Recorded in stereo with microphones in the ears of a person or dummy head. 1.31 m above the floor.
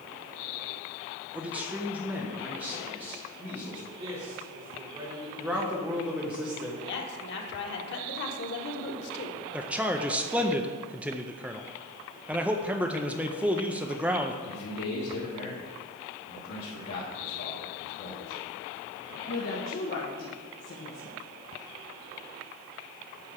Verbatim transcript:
Or did strange men, ice-sized weasels? Yes. Throughout the world of existence. Yes, and after I had cut the tassels of his boots, too. Their charge is splendid, continued the colonel. And I hope Pemberton has made full use of the ground. In a few days, they repaired it. The prince forgot his father and his daughters. Without you, right, said Mister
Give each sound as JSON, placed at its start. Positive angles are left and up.
{"t": 1.3, "sound": "a man speaking", "side_deg": -10, "distance_m": 0.7}
{"t": 4.0, "sound": "a man speaking", "side_deg": -20, "distance_m": 3.5}
{"t": 5.4, "sound": "a man speaking", "side_deg": -10, "distance_m": 1.7}
{"t": 6.8, "sound": "a woman speaking", "side_deg": 65, "distance_m": 1.4}
{"t": 9.5, "sound": "a man speaking", "side_deg": -5, "distance_m": 0.5}
{"t": 14.4, "sound": "a man speaking", "side_deg": 75, "distance_m": 2.0}
{"t": 19.3, "sound": "a woman speaking", "side_deg": 55, "distance_m": 1.3}